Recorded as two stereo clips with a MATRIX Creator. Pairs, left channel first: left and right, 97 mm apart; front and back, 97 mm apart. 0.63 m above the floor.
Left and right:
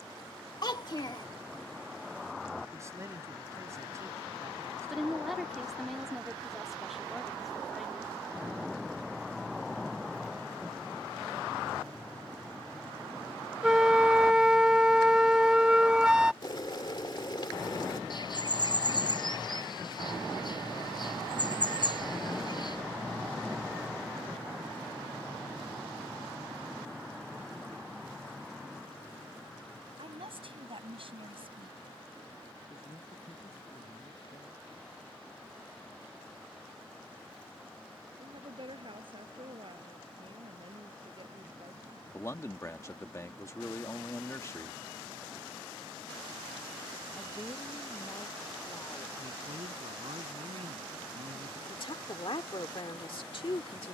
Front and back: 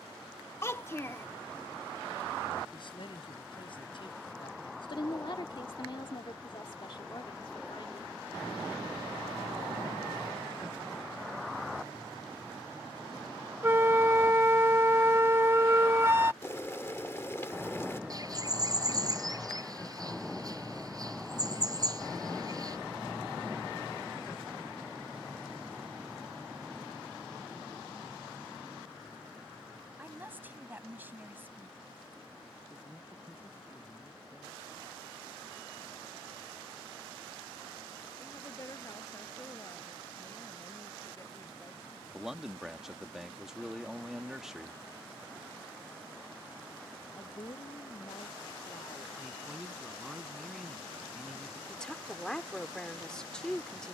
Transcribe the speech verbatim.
But in the latter case, the males never possess special organs for fighting. I must hear that missionary speak. The London branch of the bank was really only a nursery. A very nice flower. It took the lap robe around us too, continued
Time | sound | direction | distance
0.6 | a child speaking | 60° left | ?
2.7 | a man speaking | 30° right | ?
4.9 | a woman speaking | straight ahead | ?
13.6 | a flute | 160° right | ?
16.4 | boiling | 60° left | ?
18.1 | a bird | 130° left | ?
30.0 | a woman speaking | 110° right | ?
32.7 | a man speaking | 70° left | ?
38.2 | a woman speaking | 60° right | ?
42.1 | a man speaking | 100° left | ?
47.1 | a woman speaking | 30° left | ?
49.2 | a man speaking | 95° right | ?
51.7 | a woman speaking | 80° left | ?